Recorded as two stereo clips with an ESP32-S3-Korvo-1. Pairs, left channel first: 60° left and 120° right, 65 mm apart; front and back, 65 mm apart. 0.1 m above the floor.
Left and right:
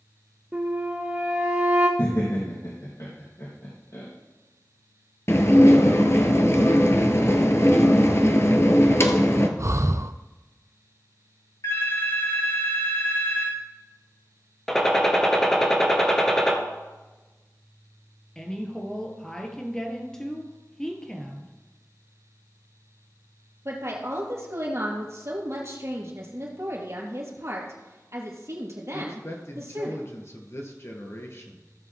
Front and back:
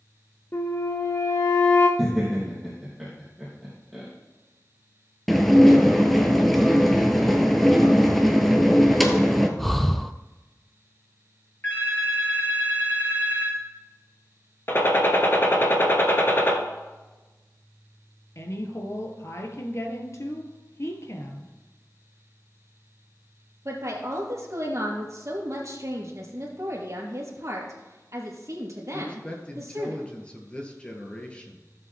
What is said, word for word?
Any hole I can get into, he can. But by all this going on with so much strangeness and authority on his part, as it seemed to them, Expect the servant... intelligence of this generation.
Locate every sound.
0.5 s a flute: 55° right, 1.6 m
2.0 s laughter: 90° left, 3 m
5.3 s dishes clattering: 85° left, 1.1 m
9.6 s breathing: 85° right, 0.5 m
11.6 s a phone ringing: 60° left, 4 m
14.7 s a gunshot: 15° right, 1.4 m
18.4 s a woman speaking: 15° right, 1.8 m
23.6 s a woman speaking: 150° right, 2.5 m
28.9 s a man speaking: 65° left, 1.9 m